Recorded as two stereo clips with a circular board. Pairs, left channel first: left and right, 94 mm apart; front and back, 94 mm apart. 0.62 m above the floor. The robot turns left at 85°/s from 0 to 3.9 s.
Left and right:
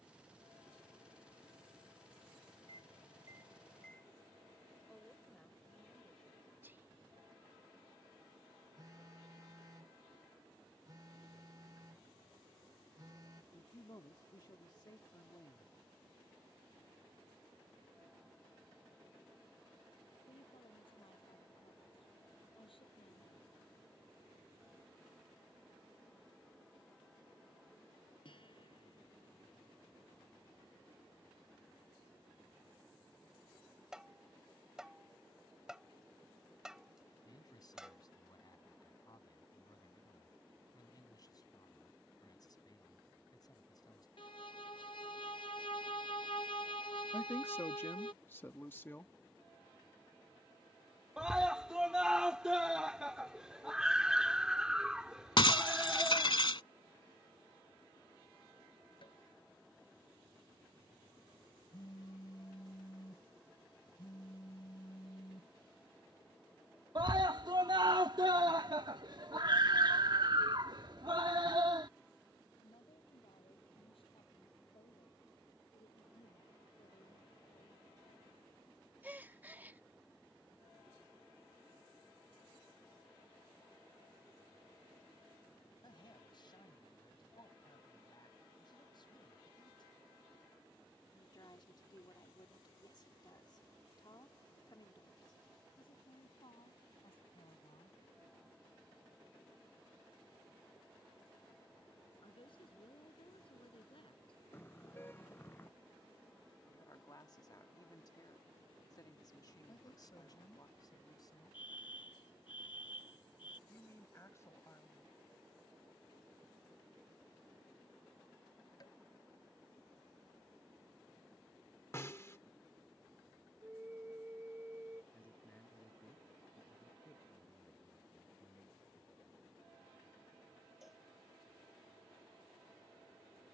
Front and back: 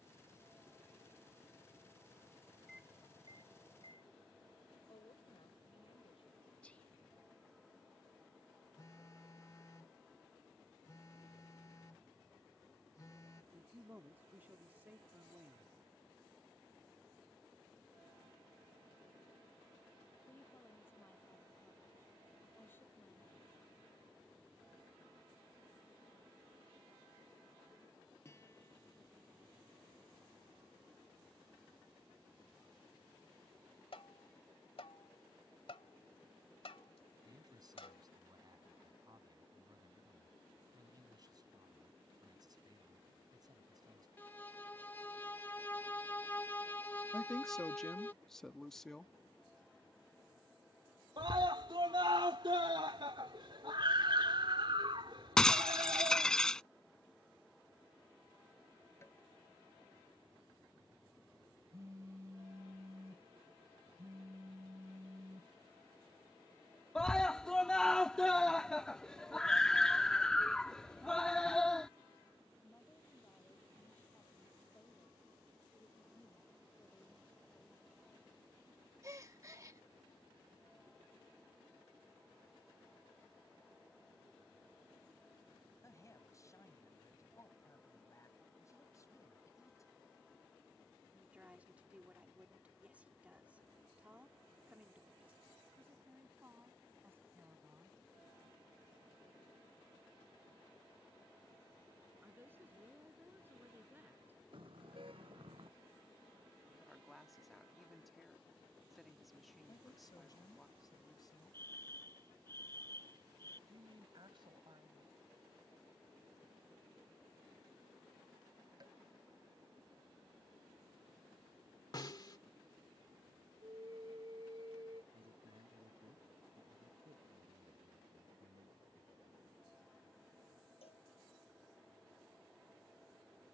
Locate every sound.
2.7 s a microwave: 90° right; by 4.1 s 165° left
4.9 s a woman speaking: 10° left
6.6 s whispering: 60° right
8.8 s a phone buzzing: 50° right
13.5 s a man speaking: 115° left
20.3 s a woman speaking: 65° left
28.2 s a guitar: 60° left
33.9 s tapping: 10° right
37.2 s a man speaking: 135° left
44.2 s a violin: 70° left
47.1 s a woman speaking: 80° left
51.2 s a scream: 170° right
55.4 s breaking glass: 80° left
59.0 s tapping: 60° left
61.7 s a phone buzzing: 125° left
67.0 s a scream: 80° right
72.6 s a woman speaking: 70° left
79.0 s a gasp: 150° right
85.8 s a man speaking: 55° left
91.1 s a woman speaking: 110° left
95.8 s a woman speaking: 110° left
102.2 s a woman speaking: 110° left
104.5 s a car horn: 155° left
106.6 s a woman speaking: 90° left
109.7 s a woman speaking: 45° left
111.5 s a fire alarm: 60° left
113.7 s a woman speaking: 150° left
118.8 s tapping: 135° left
121.9 s a snare drum: 35° left
123.6 s a flute: 155° right
125.1 s a man speaking: 160° left
130.8 s a cowbell: 5° right